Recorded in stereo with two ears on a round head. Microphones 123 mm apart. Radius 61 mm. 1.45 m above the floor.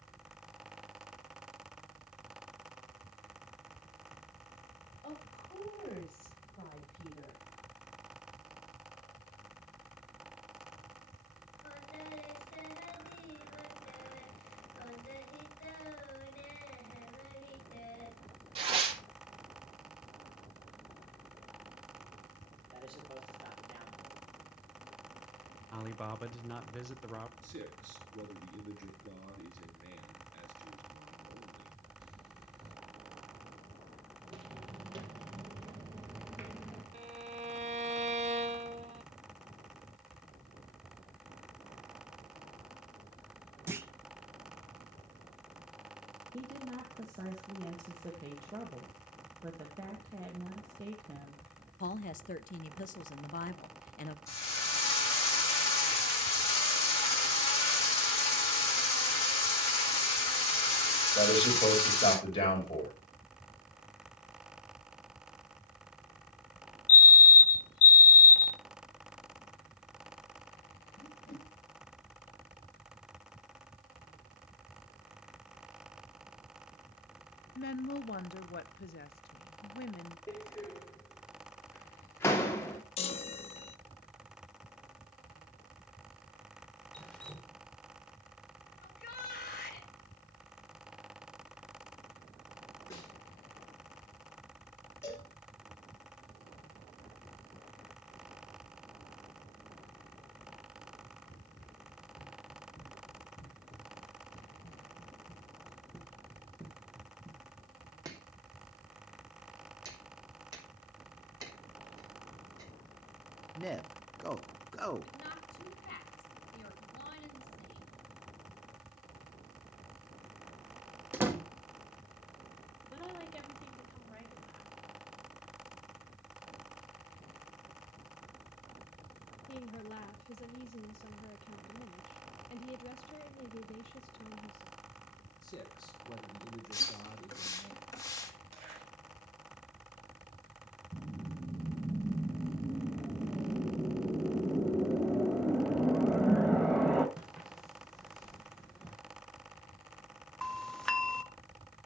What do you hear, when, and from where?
5.0 s a woman speaking: 40° left (ahead or behind), 8.5 m; by 7.4 s 25° left (ahead or behind), 7.5 m
11.6 s singing: 65° left (ahead or behind), 5.5 m
18.6 s tearing paper: 40° right (ahead or behind), 2 m
22.7 s a man speaking: 40° right (ahead or behind), 5 m
25.7 s a man speaking: centre (ahead or behind), 0.7 m
27.4 s a man speaking: 65° right (ahead or behind), 3.5 m
32.0 s footsteps: 30° right (ahead or behind), 1.6 m
34.2 s footsteps: 40° right (ahead or behind), 3 m; by 36.8 s 10° right (ahead or behind), 1.6 m
36.9 s a violin: 50° right (ahead or behind), 0.9 m
43.7 s a clunk: 15° right (ahead or behind), 0.6 m
46.3 s a woman speaking: 25° right (ahead or behind), 1.8 m
51.8 s a woman speaking: 60° left (ahead or behind), 0.6 m
54.3 s a drill: 25° left (ahead or behind), 8.5 m
61.1 s a man speaking: 35° left (ahead or behind), 6 m
66.9 s a fire alarm: 65° left (ahead or behind), 1.5 m
71.0 s a whoosh: 80° left, 1.8 m
77.5 s a woman speaking: 80° left, 0.5 m
80.3 s a door slam: 20° left (ahead or behind), 2.5 m
83.0 s a chime: 45° left (ahead or behind), 0.5 m
86.9 s dripping: 10° left (ahead or behind), 1.6 m
88.8 s a shout: 75° left (ahead or behind), 5 m
92.9 s a snare drum: 25° left (ahead or behind), 8.5 m
95.0 s a cowbell: 20° left (ahead or behind), 5 m
101.3 s running footsteps: 65° left (ahead or behind), 5 m; by 107.4 s 25° right (ahead or behind), 3.5 m
108.0 s chopping: 30° right (ahead or behind), 2.5 m
113.5 s a man speaking: centre (ahead or behind), 0.6 m
115.0 s a woman speaking: 85° left, 2.5 m
121.1 s a door slam: 15° right (ahead or behind), 1.4 m
122.9 s a woman speaking: 5° right (ahead or behind), 3 m
129.5 s a woman speaking: 40° left (ahead or behind), 0.6 m
135.4 s a man speaking: 30° left (ahead or behind), 1.5 m
136.7 s a splash: 25° left (ahead or behind), 1.6 m
138.5 s a zipper: 45° right (ahead or behind), 3.5 m
140.9 s a whoosh: 5° right (ahead or behind), 1.3 m
147.2 s footsteps: 5° right (ahead or behind), 4 m; by 148.9 s 10° left (ahead or behind), 5.5 m
150.4 s a doorbell: 5° left (ahead or behind), 0.6 m